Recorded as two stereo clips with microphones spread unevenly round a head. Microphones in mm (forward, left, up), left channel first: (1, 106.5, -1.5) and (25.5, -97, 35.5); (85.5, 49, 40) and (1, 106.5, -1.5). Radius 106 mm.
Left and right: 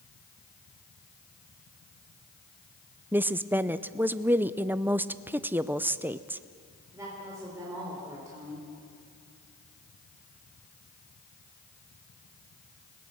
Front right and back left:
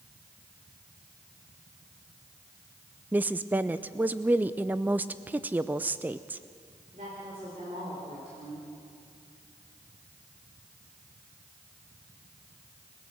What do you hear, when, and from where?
3.1 s a woman speaking: 170° right, 0.5 m
6.9 s a woman speaking: 160° right, 4 m